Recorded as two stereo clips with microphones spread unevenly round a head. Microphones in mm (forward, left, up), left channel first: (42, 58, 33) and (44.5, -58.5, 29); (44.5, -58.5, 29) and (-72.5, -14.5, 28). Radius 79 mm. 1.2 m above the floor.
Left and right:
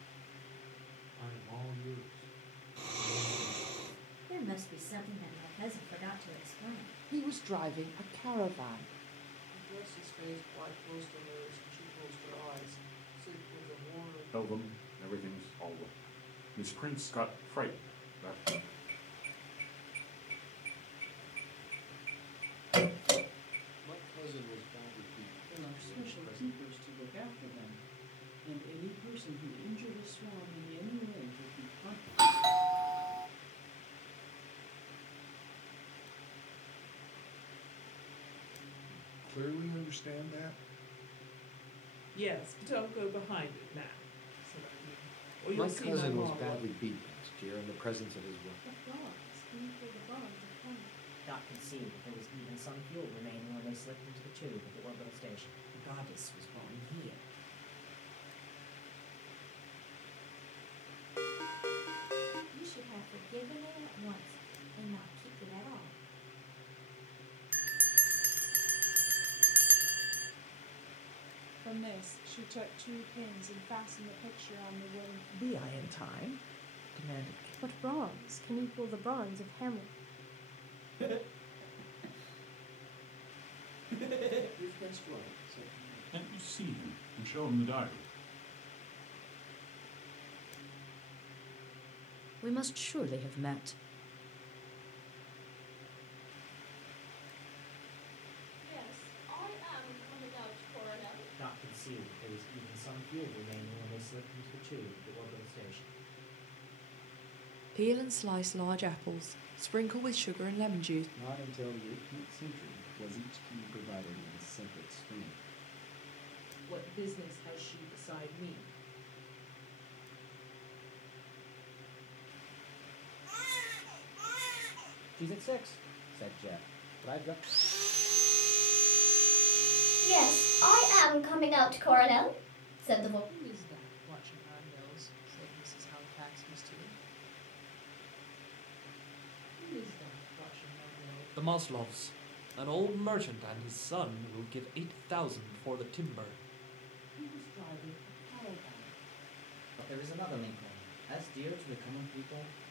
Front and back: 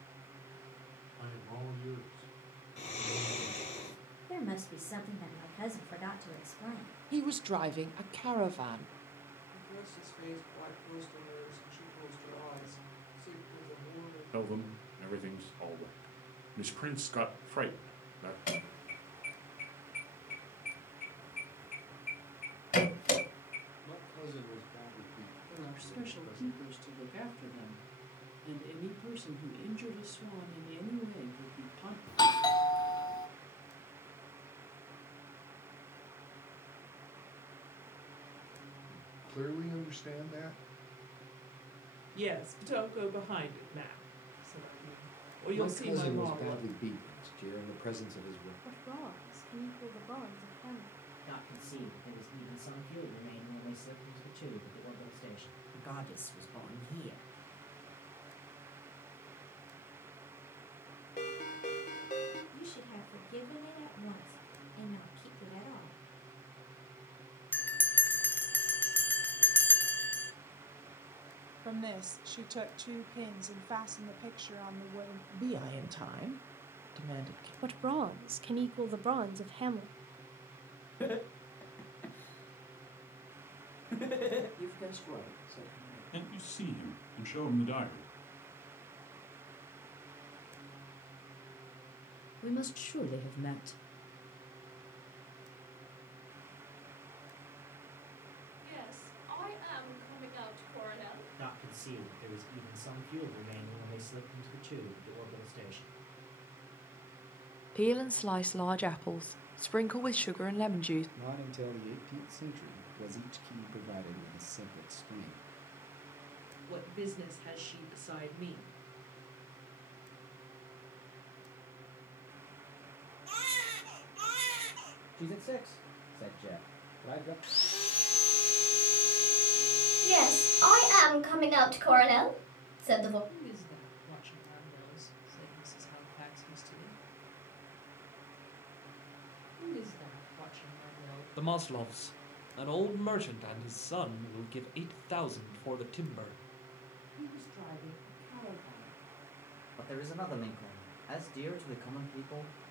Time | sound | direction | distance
1.2 | a man speaking | 150° right | 4 m
2.8 | snoring | 45° right | 3 m
4.3 | a woman speaking | 95° right | 1.7 m
7.1 | a woman speaking | 155° right | 0.6 m
9.5 | a woman speaking | 40° right | 3 m
14.3 | a man speaking | 160° left | 1.3 m
18.5 | an alarm | 35° right | 3.5 m
23.8 | a man speaking | 40° left | 1.5 m
25.5 | a woman speaking | 130° right | 2.5 m
32.1 | a doorbell | 55° right | 0.5 m
38.9 | a man speaking | 65° left | 1.1 m
42.1 | a woman speaking | 120° left | 1.3 m
45.5 | a man speaking | 10° left | 1.1 m
48.6 | a woman speaking | 110° right | 1.0 m
51.3 | a man speaking | 5° left | 1.7 m
55.7 | a man speaking | 95° right | 1.7 m
61.2 | a ringtone | 25° left | 0.9 m
62.5 | a woman speaking | 30° right | 2.5 m
67.5 | a bell | 65° right | 0.6 m
71.7 | a woman speaking | 145° right | 0.8 m
75.3 | a woman speaking | 150° left | 0.6 m
77.6 | a woman speaking | 155° right | 0.5 m
81.0 | laughter | 95° right | 1.7 m
84.6 | a woman speaking | 100° right | 2 m
86.1 | a man speaking | 50° right | 1.6 m
92.4 | a woman speaking | straight ahead | 0.8 m
98.6 | a woman speaking | 150° left | 1.9 m
101.4 | a man speaking | 155° left | 1.8 m
107.8 | a woman speaking | 100° right | 0.5 m
111.2 | a man speaking | 175° left | 1.0 m
116.7 | a woman speaking | 155° left | 1.9 m
123.3 | a baby crying | 160° right | 1.3 m
125.2 | a man speaking | 35° left | 0.7 m
127.4 | sawing | 60° right | 0.9 m
130.0 | a woman speaking | 140° left | 1.7 m
133.3 | a woman speaking | 35° right | 1.3 m
139.6 | a woman speaking | 140° right | 4 m
141.4 | a man speaking | 55° right | 1.1 m
147.2 | a woman speaking | 170° left | 2 m
149.8 | a man speaking | 95° right | 1.4 m